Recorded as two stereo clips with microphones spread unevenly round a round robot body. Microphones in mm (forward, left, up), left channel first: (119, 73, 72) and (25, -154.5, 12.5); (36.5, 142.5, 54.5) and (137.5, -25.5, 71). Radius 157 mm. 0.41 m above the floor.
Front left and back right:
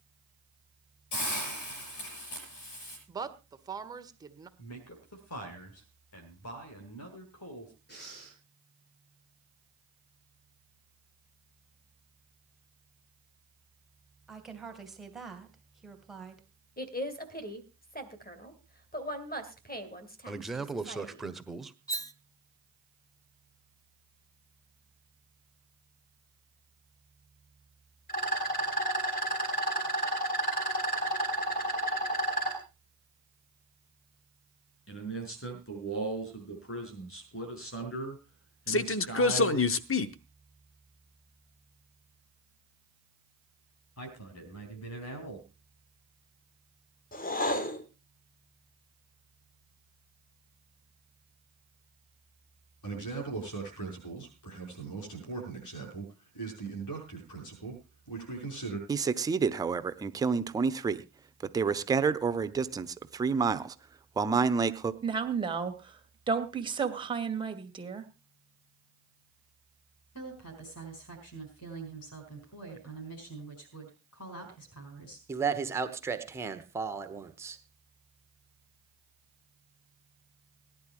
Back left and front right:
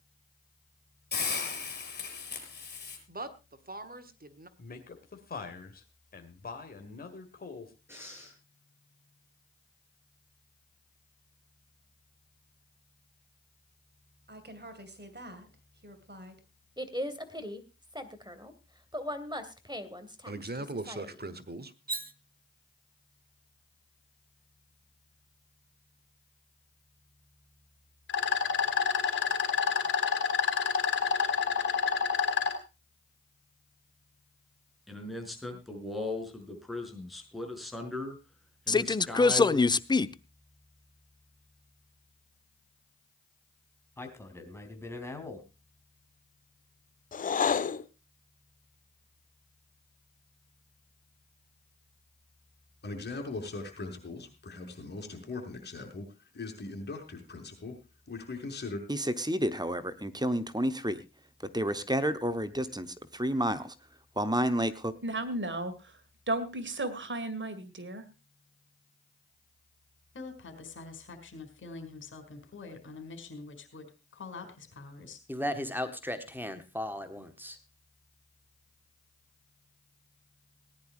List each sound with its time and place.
1.1 s a hiss: 85° left, 7 m
3.1 s a woman speaking: 65° right, 1.7 m
4.6 s a man speaking: 100° left, 2.5 m
7.9 s breathing: 20° left, 8 m
14.3 s a woman speaking: 30° right, 3 m
16.8 s a woman speaking: 10° left, 2.5 m
20.3 s a man speaking: 35° right, 1.5 m
21.9 s cutlery clinking: 15° right, 1.2 m
28.1 s a rattle: 130° left, 3.5 m
34.9 s a man speaking: 30° left, 5.5 m
38.7 s a man speaking: 75° left, 0.9 m
44.0 s a man speaking: 45° left, 4 m
47.1 s a whoosh: 130° left, 0.8 m
52.8 s a man speaking: 90° left, 6 m
58.9 s a man speaking: 115° right, 0.9 m
65.0 s a woman speaking: 50° right, 2.5 m
70.2 s a woman speaking: 110° left, 4.5 m
75.3 s a man speaking: 135° right, 1.5 m